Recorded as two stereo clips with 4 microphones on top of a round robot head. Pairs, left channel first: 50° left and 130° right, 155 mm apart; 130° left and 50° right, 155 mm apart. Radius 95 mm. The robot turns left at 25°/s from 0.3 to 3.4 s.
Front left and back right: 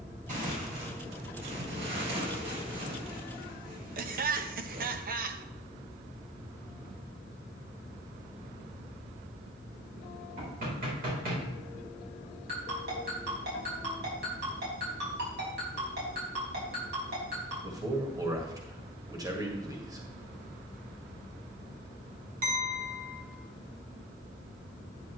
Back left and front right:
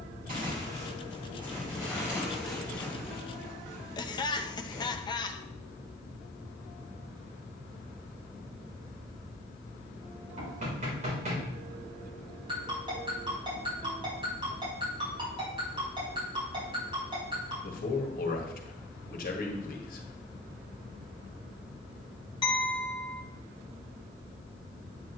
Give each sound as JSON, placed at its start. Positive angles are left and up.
{"t": 0.3, "sound": "tearing paper", "azimuth_deg": -85, "distance_m": 4.0}
{"t": 4.0, "sound": "laughter", "azimuth_deg": -165, "distance_m": 0.8}
{"t": 10.4, "sound": "knocking", "azimuth_deg": -95, "distance_m": 4.0}
{"t": 12.5, "sound": "a ringtone", "azimuth_deg": -110, "distance_m": 5.5}
{"t": 17.6, "sound": "a man speaking", "azimuth_deg": 160, "distance_m": 1.7}
{"t": 22.4, "sound": "a clink", "azimuth_deg": -165, "distance_m": 2.0}